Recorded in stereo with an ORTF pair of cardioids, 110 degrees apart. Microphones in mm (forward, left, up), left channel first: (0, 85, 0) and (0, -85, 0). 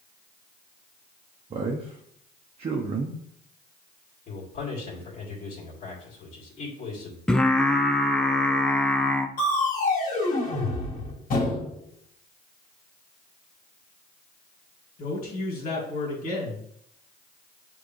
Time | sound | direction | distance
1.5 | a man speaking | 35° right | 0.9 m
4.3 | a man speaking | 55° left | 2.5 m
7.3 | singing | 5° left | 0.6 m
9.4 | crushing | 55° left | 3 m
15.0 | a woman speaking | 50° left | 3 m